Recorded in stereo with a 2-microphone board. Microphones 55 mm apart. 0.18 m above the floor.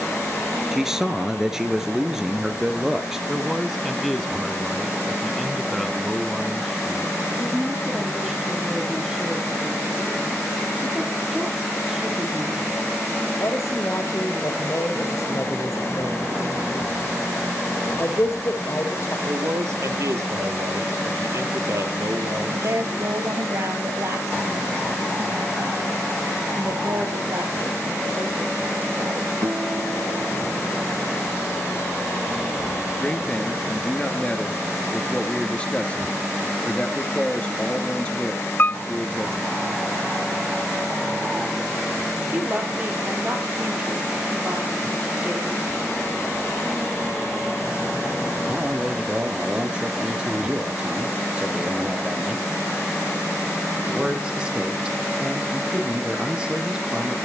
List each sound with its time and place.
0.7 s a man speaking: 10° right (ahead or behind), 2.5 m
3.3 s a man speaking: 5° left (ahead or behind), 1.2 m
7.4 s a woman speaking: 10° right (ahead or behind), 6 m
13.4 s a woman speaking: 55° left (ahead or behind), 5 m
19.3 s a man speaking: 65° right (ahead or behind), 4.5 m
22.5 s a woman speaking: 60° right (ahead or behind), 4.5 m
29.4 s a guitar: 60° right (ahead or behind), 9 m
33.0 s a man speaking: 20° left (ahead or behind), 3 m
38.6 s a piano: 45° left (ahead or behind), 0.6 m
42.3 s a woman speaking: 30° right (ahead or behind), 6 m
48.5 s a man speaking: 20° right (ahead or behind), 5 m
53.9 s a man speaking: 20° right (ahead or behind), 6.5 m